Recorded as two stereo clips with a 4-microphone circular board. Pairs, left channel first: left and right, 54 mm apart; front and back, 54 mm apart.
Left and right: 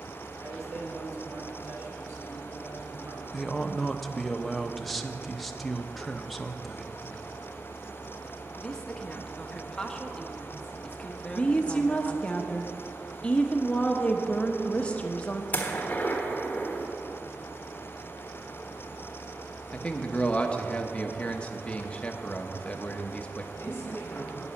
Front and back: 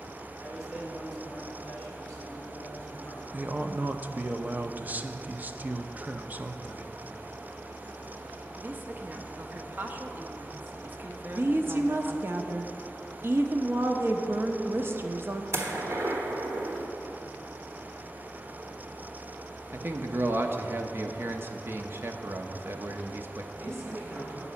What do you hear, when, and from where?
0.4 s a man speaking: 95° right, 3.5 m; by 3.2 s 60° right, 4 m
3.3 s a man speaking: 175° left, 0.6 m
8.6 s a woman speaking: 155° left, 1.0 m
11.3 s a woman speaking: 155° left, 0.9 m
15.5 s a gunshot: 150° left, 1.3 m
19.7 s a man speaking: 155° left, 0.8 m
23.5 s a woman speaking: 145° left, 4 m